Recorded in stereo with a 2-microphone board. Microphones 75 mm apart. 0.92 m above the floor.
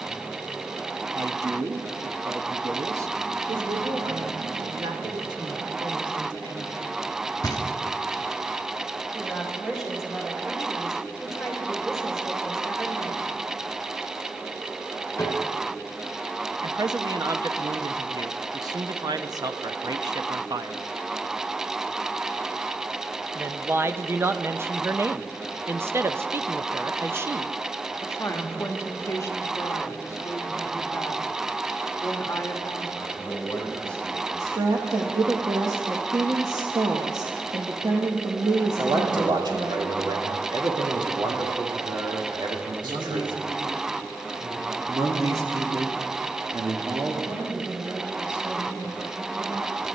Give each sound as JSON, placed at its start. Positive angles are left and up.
{"t": 1.1, "sound": "a man speaking", "side_deg": -45, "distance_m": 1.2}
{"t": 3.5, "sound": "a woman speaking", "side_deg": -80, "distance_m": 2.5}
{"t": 7.4, "sound": "knocking", "side_deg": 45, "distance_m": 1.7}
{"t": 9.1, "sound": "a woman speaking", "side_deg": -5, "distance_m": 3.5}
{"t": 15.2, "sound": "a piano", "side_deg": 45, "distance_m": 2.0}
{"t": 16.6, "sound": "a man speaking", "side_deg": -60, "distance_m": 0.8}
{"t": 23.4, "sound": "a woman speaking", "side_deg": -35, "distance_m": 0.6}
{"t": 28.0, "sound": "a woman speaking", "side_deg": 40, "distance_m": 1.5}
{"t": 33.0, "sound": "a man speaking", "side_deg": 15, "distance_m": 7.0}
{"t": 34.4, "sound": "a woman speaking", "side_deg": -55, "distance_m": 1.3}
{"t": 38.8, "sound": "a man speaking", "side_deg": -75, "distance_m": 2.0}
{"t": 42.8, "sound": "a man speaking", "side_deg": -80, "distance_m": 3.5}
{"t": 44.9, "sound": "a man speaking", "side_deg": -45, "distance_m": 2.0}
{"t": 47.2, "sound": "a woman speaking", "side_deg": -80, "distance_m": 5.5}